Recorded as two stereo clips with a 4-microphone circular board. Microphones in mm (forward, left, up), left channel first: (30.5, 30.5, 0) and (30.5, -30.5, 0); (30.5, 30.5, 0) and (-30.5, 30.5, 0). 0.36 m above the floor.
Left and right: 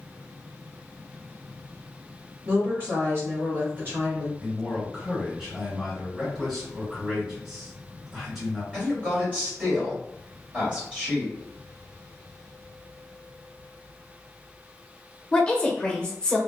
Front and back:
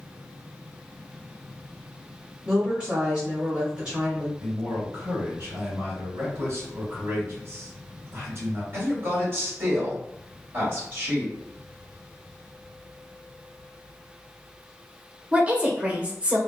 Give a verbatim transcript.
Milberg's eyes never left the Chinaman. In moral courage, I am either reckless or courageous. I do not... Have you got it stale? Asked she. What is it, Graves? So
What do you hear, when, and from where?
2.5 s a woman speaking: 115° right, 1.7 m
4.4 s a man speaking: 165° right, 2.0 m
8.7 s a man speaking: 150° right, 1.9 m
15.3 s a woman speaking: 140° left, 0.8 m